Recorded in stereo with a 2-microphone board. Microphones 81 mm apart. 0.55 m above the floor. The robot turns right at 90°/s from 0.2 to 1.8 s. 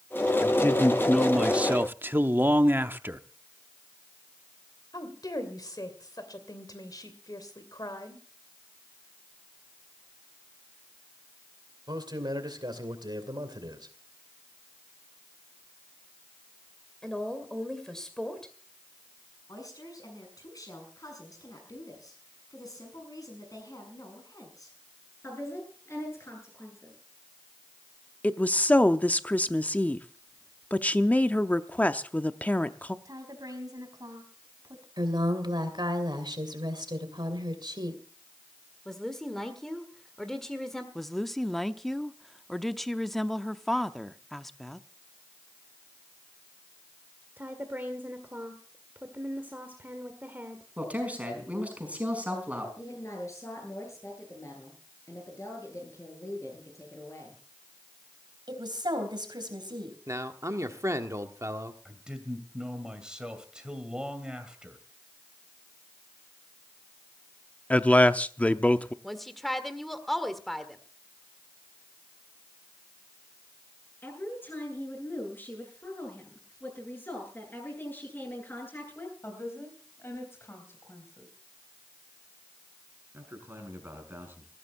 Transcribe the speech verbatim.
I didn't know myself till long after. How dare you say such a thing to me, she fiercely cried. Those two men are discussing what day of the month it is. And all only for sport? Oysters and their two-shelled cousins cannot do this, for the simple reason that they have no heads. A visit and its consequences. It was so this Christmas Eve, but she made her request with apparent calm. Tie the brains in a cloth. Put her long black eyelashes rested upon her cheek. Was Lucy like you, or did she resemble... Was Lucy like you, or did she resemble her father? Asked Beth. Tie the brains in a cloth. Put them in the saucepan with the head. Voltaire said, we must conceal self-love. He had neither sought nor expected the medal, and if a delegate didn't care to leave it, he could take it away. It was so this Christmas Eve. Now, I'm your friend, old fellow. I didn't know myself till long after. At last, they both... Once you try them, you will always buy them. Every time he would move, she would follow him, with the result that everything she came in contact with... A visit and its consequences. After climbing about a thousand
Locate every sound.
0.4 s a man speaking: 105° left, 0.7 m; by 3.2 s 130° right, 0.7 m
4.9 s a woman speaking: 55° left (ahead or behind), 2.5 m
11.9 s a man speaking: 65° right (ahead or behind), 2.5 m
17.0 s a woman speaking: 5° left (ahead or behind), 2 m
19.5 s a woman speaking: 50° left (ahead or behind), 6.5 m
25.2 s a woman speaking: 35° left (ahead or behind), 9.5 m
28.2 s a woman speaking: 20° left (ahead or behind), 0.7 m
33.0 s a woman speaking: 50° right (ahead or behind), 4 m
35.0 s a woman speaking: 65° right (ahead or behind), 2.5 m
38.9 s a woman speaking: 5° left (ahead or behind), 1.4 m
41.0 s a woman speaking: 5° left (ahead or behind), 0.6 m
47.4 s a woman speaking: 25° right (ahead or behind), 1.5 m
50.8 s a man speaking: 15° right (ahead or behind), 5.5 m
52.8 s a woman speaking: 40° left (ahead or behind), 9 m
58.5 s a woman speaking: 65° right (ahead or behind), 3.5 m
60.1 s a man speaking: 40° right (ahead or behind), 1.2 m
61.9 s a man speaking: 10° right (ahead or behind), 2.5 m
67.7 s a man speaking: 20° left (ahead or behind), 0.6 m
69.0 s a woman speaking: centre (ahead or behind), 1.6 m
74.0 s a woman speaking: 25° left (ahead or behind), 9.5 m
79.2 s a woman speaking: 30° left (ahead or behind), 4 m
83.1 s a man speaking: 25° right (ahead or behind), 5 m